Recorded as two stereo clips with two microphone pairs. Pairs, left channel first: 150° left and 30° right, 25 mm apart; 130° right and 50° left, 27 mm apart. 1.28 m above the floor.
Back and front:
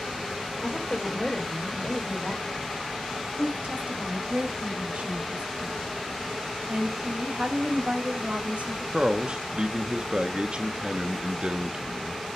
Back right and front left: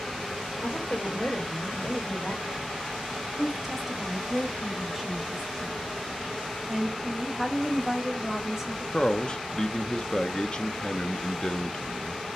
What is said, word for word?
I hope they won't murder him. They would do that. We've testified very conviction at this point. And have you invited Robinson? Charles, leaving his baggage and cannon in Denton,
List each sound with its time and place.
0.6 s a woman speaking: 155° right, 2 m
3.4 s a woman speaking: 40° right, 2.5 m
8.9 s a man speaking: 75° right, 0.7 m